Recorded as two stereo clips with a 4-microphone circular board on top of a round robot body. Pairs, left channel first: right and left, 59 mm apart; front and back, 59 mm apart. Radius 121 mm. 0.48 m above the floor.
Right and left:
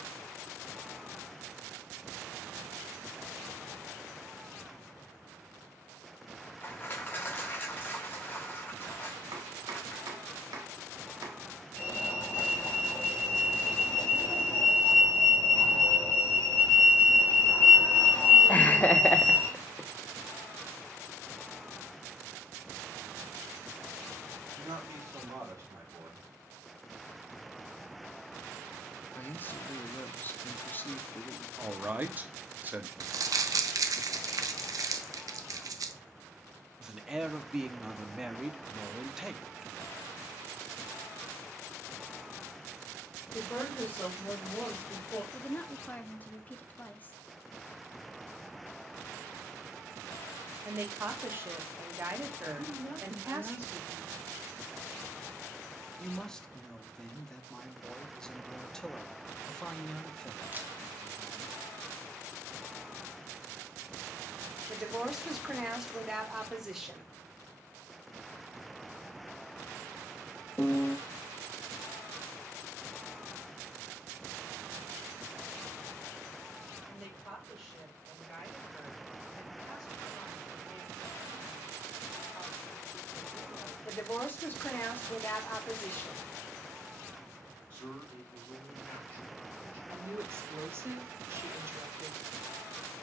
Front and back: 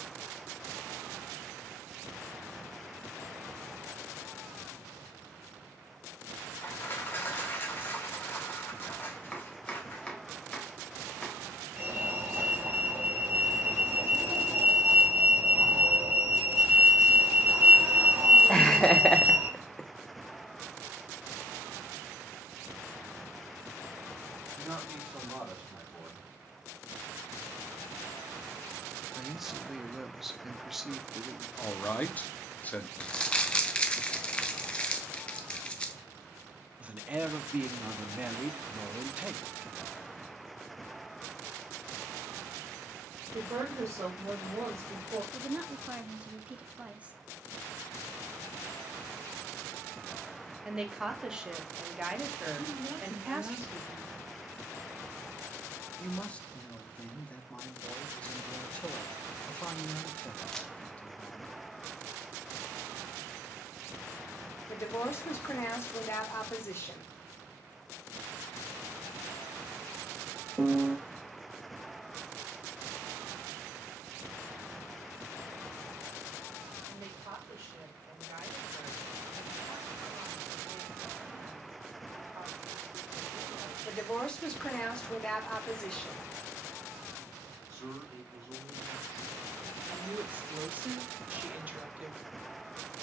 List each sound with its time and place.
6.6 s crushing: 45° right, 1.3 m
9.3 s chopping: 75° left, 1.0 m
11.8 s a fire alarm: 135° right, 3.5 m
18.5 s laughter: 65° right, 0.8 m
24.5 s a man speaking: 110° left, 2 m
29.1 s a man speaking: 100° right, 0.7 m
31.6 s a man speaking: 50° left, 0.8 m
33.0 s crumpling: 75° left, 0.6 m
36.8 s a man speaking: 155° left, 0.7 m
43.3 s a woman speaking: 145° right, 2 m
45.3 s a woman speaking: 130° right, 0.8 m
50.6 s a woman speaking: 110° left, 1.1 m
52.6 s a woman speaking: 140° right, 2.5 m
56.0 s a man speaking: 30° right, 0.7 m
60.5 s a camera shutter: 75° left, 1.0 m
64.7 s a woman speaking: 10° left, 1.3 m
70.6 s a piano: 125° right, 0.7 m
76.9 s a woman speaking: 175° right, 3 m
83.8 s a woman speaking: 65° right, 1.4 m
87.7 s a man speaking: 155° right, 3 m
89.9 s a woman speaking: 125° left, 1.0 m